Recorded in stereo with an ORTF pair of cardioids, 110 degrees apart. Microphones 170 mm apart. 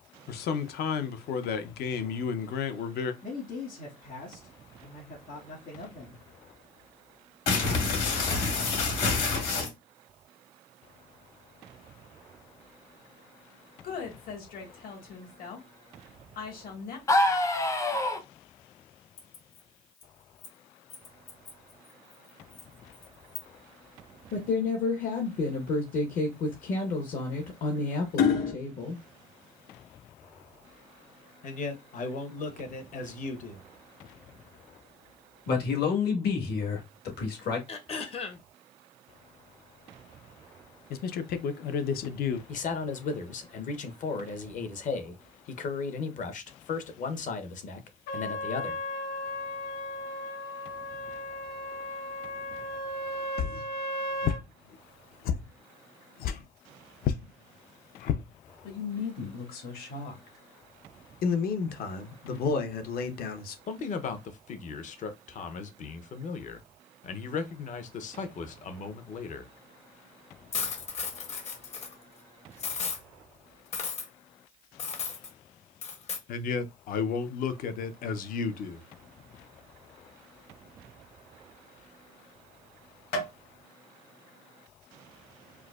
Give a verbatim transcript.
For some time before that game, you and Grant were very... Many days have passed, and I have thought nothing of him. Good, says Draketail to himself. I shall never... Ah! But there never had been a birthday cake with candles on it on the apple table. And yet I won't look at it as you do. But he'll only be here, the priest writes. As Mister Pickwick uttered this adieu, he sat on his withers, and reaching forward as he ate his hay, he curried and he brushed, first at one side of his neck, and then at the other. But you needn't look so shocked. In the meantime, the boy had laid down his... Something about the figure struck Tom as being familiar, and he recognized the cyclist a moment later. And yet, I won't look at it as you do.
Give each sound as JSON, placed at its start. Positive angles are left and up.
{"t": 0.3, "sound": "a man speaking", "azimuth_deg": 70, "distance_m": 0.6}
{"t": 3.2, "sound": "a man speaking", "azimuth_deg": 50, "distance_m": 1.9}
{"t": 7.5, "sound": "crumpling", "azimuth_deg": 70, "distance_m": 2.5}
{"t": 13.8, "sound": "a woman speaking", "azimuth_deg": 65, "distance_m": 1.6}
{"t": 17.1, "sound": "a scream", "azimuth_deg": 20, "distance_m": 0.6}
{"t": 19.2, "sound": "keys jangling", "azimuth_deg": 65, "distance_m": 1.9}
{"t": 24.3, "sound": "a woman speaking", "azimuth_deg": 55, "distance_m": 0.9}
{"t": 28.2, "sound": "hammering", "azimuth_deg": 65, "distance_m": 1.3}
{"t": 31.4, "sound": "a man speaking", "azimuth_deg": 50, "distance_m": 0.9}
{"t": 35.5, "sound": "a man speaking", "azimuth_deg": 70, "distance_m": 1.4}
{"t": 37.7, "sound": "throat clearing", "azimuth_deg": 35, "distance_m": 0.7}
{"t": 40.9, "sound": "a man speaking", "azimuth_deg": 65, "distance_m": 0.6}
{"t": 42.5, "sound": "a man speaking", "azimuth_deg": 50, "distance_m": 0.8}
{"t": 48.1, "sound": "a trumpet", "azimuth_deg": 65, "distance_m": 0.8}
{"t": 53.4, "sound": "a whoosh", "azimuth_deg": 60, "distance_m": 0.5}
{"t": 58.6, "sound": "a woman speaking", "azimuth_deg": 70, "distance_m": 1.9}
{"t": 61.2, "sound": "a man speaking", "azimuth_deg": 65, "distance_m": 0.8}
{"t": 63.7, "sound": "a man speaking", "azimuth_deg": 50, "distance_m": 0.6}
{"t": 70.5, "sound": "cutlery clinking", "azimuth_deg": 40, "distance_m": 0.8}
{"t": 76.3, "sound": "a man speaking", "azimuth_deg": 60, "distance_m": 0.5}
{"t": 83.1, "sound": "tapping", "azimuth_deg": 65, "distance_m": 1.9}